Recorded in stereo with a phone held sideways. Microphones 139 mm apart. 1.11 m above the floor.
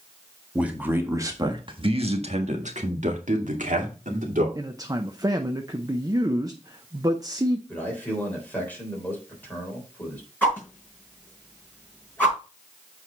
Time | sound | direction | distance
0.6 | a man speaking | 10° right (ahead or behind) | 1.5 m
4.5 | a man speaking | 30° right (ahead or behind) | 0.7 m
7.7 | a man speaking | 15° left (ahead or behind) | 3.5 m
10.4 | a whoosh | 15° left (ahead or behind) | 5 m